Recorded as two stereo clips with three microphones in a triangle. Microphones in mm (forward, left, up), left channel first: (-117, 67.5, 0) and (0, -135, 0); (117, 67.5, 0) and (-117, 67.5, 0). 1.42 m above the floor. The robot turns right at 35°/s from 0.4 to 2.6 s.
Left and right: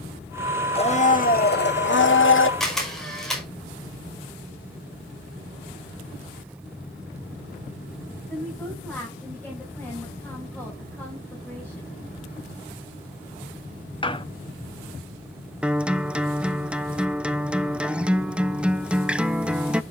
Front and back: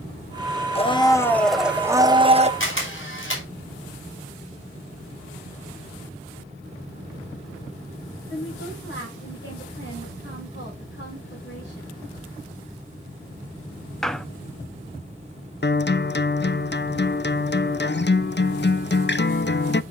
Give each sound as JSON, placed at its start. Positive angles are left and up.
{"t": 0.8, "sound": "a blender", "azimuth_deg": 60, "distance_m": 0.9}
{"t": 2.6, "sound": "a camera shutter", "azimuth_deg": 30, "distance_m": 5.0}
{"t": 8.3, "sound": "a woman speaking", "azimuth_deg": 35, "distance_m": 7.0}
{"t": 14.0, "sound": "a squeak", "azimuth_deg": 85, "distance_m": 0.9}
{"t": 15.6, "sound": "a guitar", "azimuth_deg": 25, "distance_m": 0.5}